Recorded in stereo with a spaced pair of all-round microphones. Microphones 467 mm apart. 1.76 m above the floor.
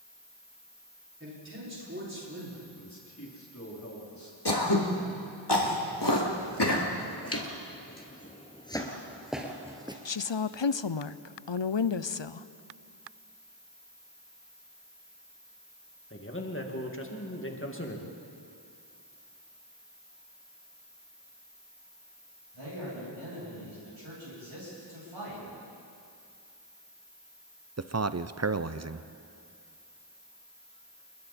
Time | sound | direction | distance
1.2 | a man speaking | 25° right (ahead or behind) | 6 m
2.8 | a man speaking | 35° left (ahead or behind) | 4.5 m
4.5 | throat clearing | 55° left (ahead or behind) | 2 m
6.0 | footsteps | 45° left (ahead or behind) | 2.5 m
10.1 | a woman speaking | 65° left (ahead or behind) | 0.6 m
16.1 | a man speaking | 25° left (ahead or behind) | 2.5 m
22.5 | a man speaking | 80° right | 9.5 m
27.8 | a man speaking | 35° right (ahead or behind) | 0.6 m